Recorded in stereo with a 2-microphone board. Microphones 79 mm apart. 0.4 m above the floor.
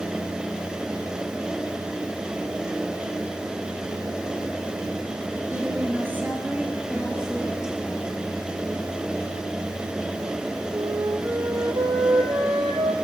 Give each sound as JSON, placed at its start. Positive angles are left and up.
{"t": 5.5, "sound": "a woman speaking", "side_deg": -30, "distance_m": 5.0}
{"t": 10.7, "sound": "a flute", "side_deg": -50, "distance_m": 2.5}